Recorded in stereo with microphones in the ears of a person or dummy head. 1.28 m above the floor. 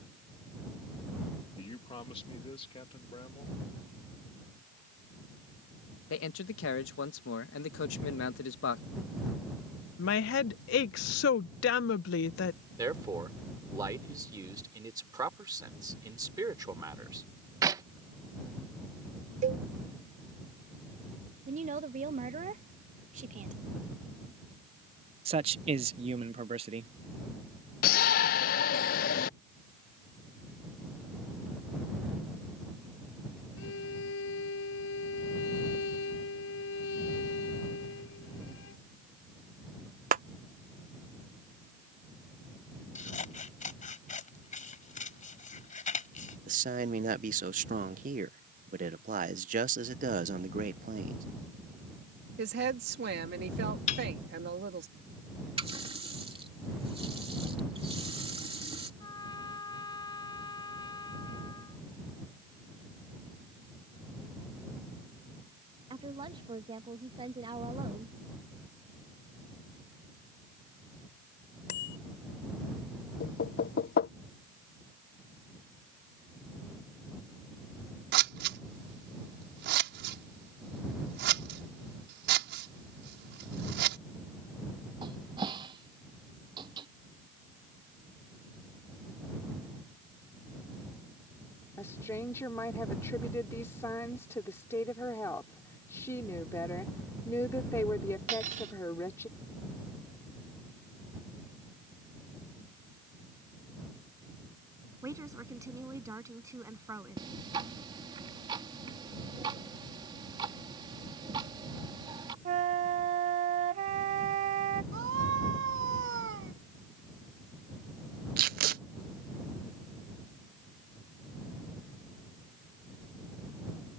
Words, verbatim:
Do you promise me this, Captain Bramble? They entered the carriage once more, and the coachman mounted his box. My head aches so damnably that... Therefore, light is used in its proper sense in spiritual matters. Then you know the real murderer? She panted. Such is human perversity. The sign may not be so strong here, but it applies just as it does on the Great Plains. His head swam and he felt faint and a little... After lunch, for example, he spends an hour alone. A stranger might have attributed these signs to the state of her health. She knew better, knew that they were the effects of her wretched... Waiters were continually darting to and fro in.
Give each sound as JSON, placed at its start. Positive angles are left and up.
{"t": 1.6, "sound": "a man speaking", "side_deg": 25}
{"t": 6.1, "sound": "a man speaking", "side_deg": 85}
{"t": 10.0, "sound": "a woman speaking", "side_deg": 70}
{"t": 12.8, "sound": "a man speaking", "side_deg": -20}
{"t": 17.6, "sound": "a clap", "side_deg": -20}
{"t": 19.4, "sound": "a cowbell", "side_deg": -45}
{"t": 21.5, "sound": "a woman speaking", "side_deg": -35}
{"t": 25.2, "sound": "a man speaking", "side_deg": -30}
{"t": 27.8, "sound": "a shout", "side_deg": 50}
{"t": 33.6, "sound": "a violin", "side_deg": 80}
{"t": 40.1, "sound": "a clap", "side_deg": -40}
{"t": 43.0, "sound": "scissors", "side_deg": 40}
{"t": 46.5, "sound": "a man speaking", "side_deg": -40}
{"t": 52.4, "sound": "a woman speaking", "side_deg": -50}
{"t": 53.9, "sound": "a piano", "side_deg": 45}
{"t": 55.6, "sound": "a running tap", "side_deg": -30}
{"t": 59.0, "sound": "a trumpet", "side_deg": 25}
{"t": 65.9, "sound": "a woman speaking", "side_deg": -25}
{"t": 71.7, "sound": "a bicycle bell", "side_deg": 45}
{"t": 73.2, "sound": "knocking", "side_deg": 60}
{"t": 78.1, "sound": "scissors", "side_deg": -60}
{"t": 85.0, "sound": "a cupboard door", "side_deg": -25}
{"t": 91.8, "sound": "a woman speaking", "side_deg": 15}
{"t": 98.3, "sound": "cutlery clinking", "side_deg": -50}
{"t": 105.0, "sound": "a woman speaking", "side_deg": -15}
{"t": 107.2, "sound": "ticking", "side_deg": -25}
{"t": 112.5, "sound": "a flute", "side_deg": -40}
{"t": 114.9, "sound": "a scream", "side_deg": -80}
{"t": 118.4, "sound": "tape being pulled", "side_deg": -50}